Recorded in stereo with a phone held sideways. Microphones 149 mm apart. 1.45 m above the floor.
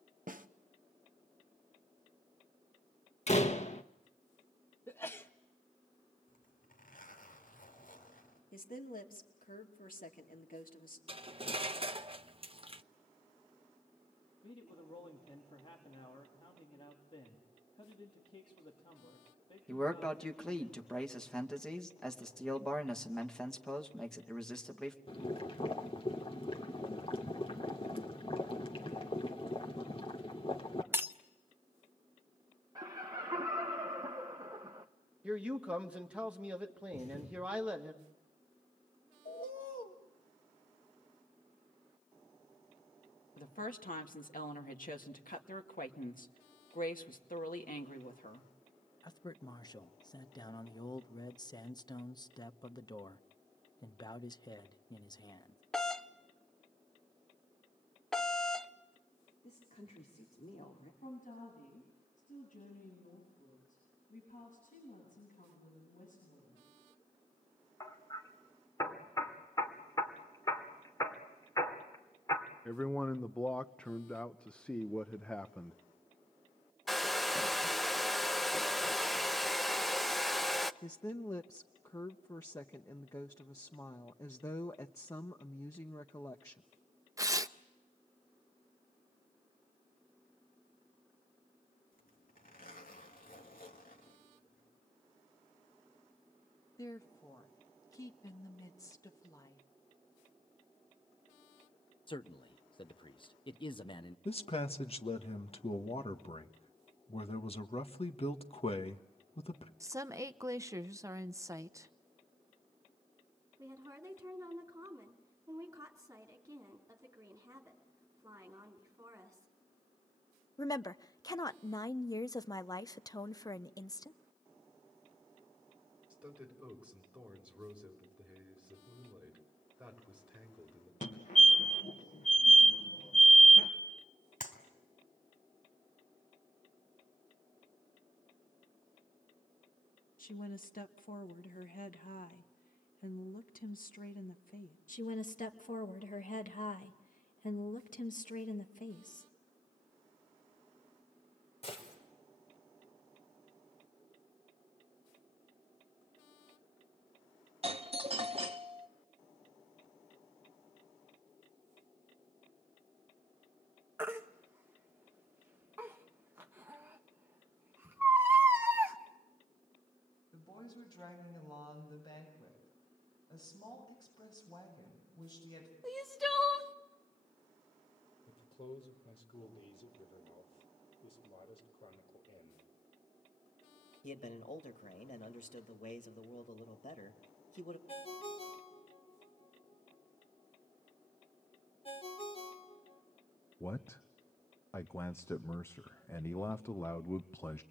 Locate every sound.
0.3 s a snare drum: 70° right (ahead or behind), 1.0 m
3.3 s a door slam: 55° left (ahead or behind), 1.1 m
4.9 s a sneeze: 15° left (ahead or behind), 1.6 m
6.3 s a zipper: 85° left, 5.5 m
8.5 s a woman speaking: 80° left, 2.5 m
11.1 s cutlery clinking: 40° right (ahead or behind), 0.7 m
14.4 s a man speaking: 40° left (ahead or behind), 3 m
19.7 s a man speaking: 5° left (ahead or behind), 2 m
25.1 s boiling: 40° left (ahead or behind), 1.9 m
30.9 s breaking glass: 15° right (ahead or behind), 0.9 m
32.8 s laughter: 25° right (ahead or behind), 1.1 m
35.2 s a man speaking: 10° right (ahead or behind), 2.5 m
36.9 s a thud: 55° left (ahead or behind), 5.5 m
39.2 s a bird: 85° left, 2.5 m
43.4 s a woman speaking: 75° left (ahead or behind), 2 m
49.0 s a man speaking: 30° left (ahead or behind), 0.9 m
55.7 s a doorbell: 5° left (ahead or behind), 0.9 m
59.4 s a woman speaking: 55° left (ahead or behind), 3.5 m
61.0 s a woman speaking: 70° left (ahead or behind), 9 m
67.8 s hammering: 25° left (ahead or behind), 2.5 m
72.7 s a man speaking: 10° left (ahead or behind), 0.8 m
76.9 s a hair dryer: centre (ahead or behind), 0.7 m
80.8 s a woman speaking: 25° left (ahead or behind), 0.8 m
87.2 s tearing paper: 25° right (ahead or behind), 0.7 m
91.9 s a zipper: 85° left, 3 m
96.8 s a woman speaking: 25° left (ahead or behind), 1.7 m
102.1 s a man speaking: 35° left (ahead or behind), 1.1 m
104.2 s a man speaking: 45° left (ahead or behind), 1.5 m
109.8 s a woman speaking: 20° right (ahead or behind), 0.9 m
113.6 s a woman speaking: 20° right (ahead or behind), 4 m
120.6 s a woman speaking: 25° left (ahead or behind), 0.7 m
126.1 s a man speaking: 10° right (ahead or behind), 5 m
131.0 s a fire alarm: 60° left (ahead or behind), 2.5 m
134.4 s a clap: 70° left (ahead or behind), 3.5 m
140.2 s a woman speaking: 80° left, 1.7 m
144.9 s a woman speaking: 65° left (ahead or behind), 2 m
151.6 s a gunshot: 45° left (ahead or behind), 5 m
157.6 s a doorbell: 45° right (ahead or behind), 1.0 m
164.0 s a baby crying: 15° right (ahead or behind), 1.3 m
170.3 s a woman speaking: 30° left (ahead or behind), 8 m
175.8 s crying: centre (ahead or behind), 1.2 m
178.3 s a man speaking: 45° left (ahead or behind), 4.5 m
184.0 s a man speaking: 65° left (ahead or behind), 2.5 m
187.9 s a ringtone: 45° left (ahead or behind), 3.5 m
193.6 s a man speaking: 15° left (ahead or behind), 0.7 m